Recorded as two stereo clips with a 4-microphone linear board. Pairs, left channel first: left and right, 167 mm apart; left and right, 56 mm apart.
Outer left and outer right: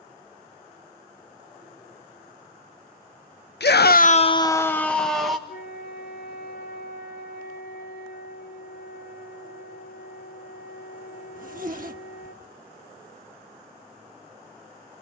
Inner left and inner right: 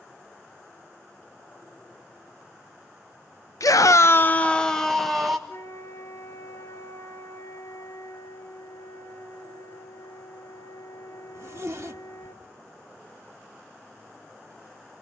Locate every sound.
3.6 s a scream: 85° left, 0.7 m; by 5.4 s centre (ahead or behind), 1.8 m
5.5 s a flute: 80° left, 3 m
11.3 s a zipper: 55° right (ahead or behind), 1.1 m